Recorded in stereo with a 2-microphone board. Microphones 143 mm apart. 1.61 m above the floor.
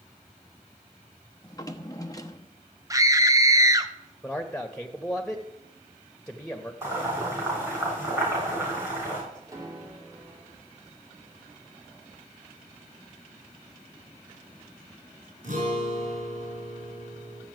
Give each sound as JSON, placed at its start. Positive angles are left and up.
{"t": 1.4, "sound": "a drawer", "side_deg": 25, "distance_m": 1.0}
{"t": 2.9, "sound": "a scream", "side_deg": -25, "distance_m": 1.3}
{"t": 4.2, "sound": "a man speaking", "side_deg": 5, "distance_m": 1.2}
{"t": 6.8, "sound": "boiling", "side_deg": -15, "distance_m": 7.5}
{"t": 9.5, "sound": "a piano", "side_deg": -25, "distance_m": 3.5}
{"t": 15.4, "sound": "a guitar", "side_deg": -60, "distance_m": 7.0}